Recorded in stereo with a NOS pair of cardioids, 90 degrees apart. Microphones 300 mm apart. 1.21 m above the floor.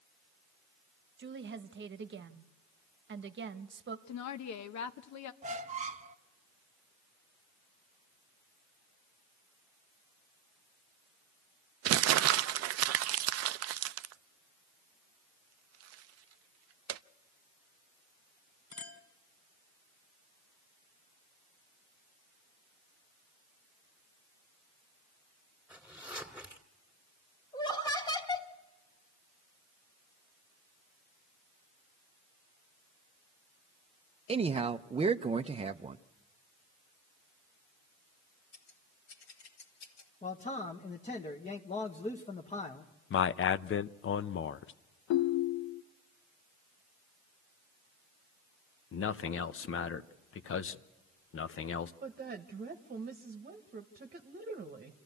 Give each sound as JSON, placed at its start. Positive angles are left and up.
{"t": 1.2, "sound": "a woman speaking", "azimuth_deg": -40, "distance_m": 1.1}
{"t": 4.1, "sound": "a woman speaking", "azimuth_deg": 65, "distance_m": 1.0}
{"t": 5.4, "sound": "a squeak", "azimuth_deg": -25, "distance_m": 0.7}
{"t": 11.8, "sound": "crumpling", "azimuth_deg": -60, "distance_m": 0.5}
{"t": 18.7, "sound": "a clink", "azimuth_deg": 65, "distance_m": 2.5}
{"t": 25.7, "sound": "a zipper", "azimuth_deg": -5, "distance_m": 2.5}
{"t": 27.5, "sound": "laughter", "azimuth_deg": 15, "distance_m": 2.0}
{"t": 34.3, "sound": "a man speaking", "azimuth_deg": -20, "distance_m": 0.6}
{"t": 38.5, "sound": "scissors", "azimuth_deg": 70, "distance_m": 2.0}
{"t": 40.2, "sound": "a man speaking", "azimuth_deg": 20, "distance_m": 1.3}
{"t": 43.1, "sound": "a man speaking", "azimuth_deg": 45, "distance_m": 0.7}
{"t": 45.1, "sound": "a ringtone", "azimuth_deg": 70, "distance_m": 0.5}
{"t": 48.9, "sound": "a man speaking", "azimuth_deg": 45, "distance_m": 0.9}
{"t": 52.0, "sound": "a woman speaking", "azimuth_deg": -30, "distance_m": 1.2}